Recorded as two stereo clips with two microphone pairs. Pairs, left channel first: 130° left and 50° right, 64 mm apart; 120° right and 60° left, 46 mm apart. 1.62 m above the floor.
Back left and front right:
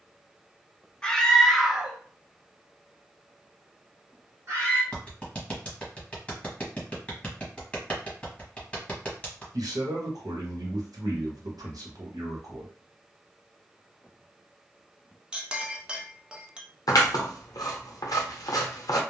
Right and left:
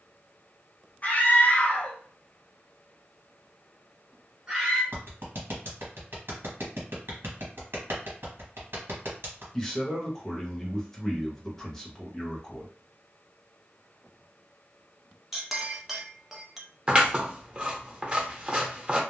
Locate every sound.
1.0 s a scream: 155° right, 0.8 m; by 4.8 s 20° right, 1.5 m
4.9 s a clap: 55° left, 1.1 m
9.5 s a man speaking: 40° right, 1.0 m
15.3 s a clink: 20° right, 0.5 m
16.9 s scissors: 130° left, 0.7 m